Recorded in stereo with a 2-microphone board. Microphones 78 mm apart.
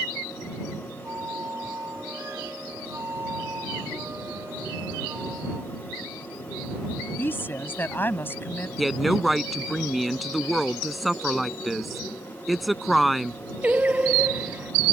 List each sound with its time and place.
1.0 s a flute: 35° right (ahead or behind)
7.2 s a woman speaking: 25° left (ahead or behind)
8.8 s a woman speaking: centre (ahead or behind)
13.6 s singing: 20° right (ahead or behind)